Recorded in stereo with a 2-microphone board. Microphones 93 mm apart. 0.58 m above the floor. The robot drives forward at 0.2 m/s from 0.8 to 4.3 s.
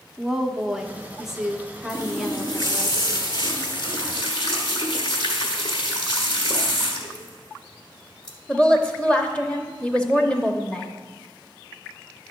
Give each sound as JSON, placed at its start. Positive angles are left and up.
{"t": 0.2, "sound": "a woman speaking", "side_deg": -5, "distance_m": 0.9}
{"t": 1.9, "sound": "a running tap", "side_deg": 50, "distance_m": 1.7}
{"t": 8.5, "sound": "a woman speaking", "side_deg": 10, "distance_m": 0.8}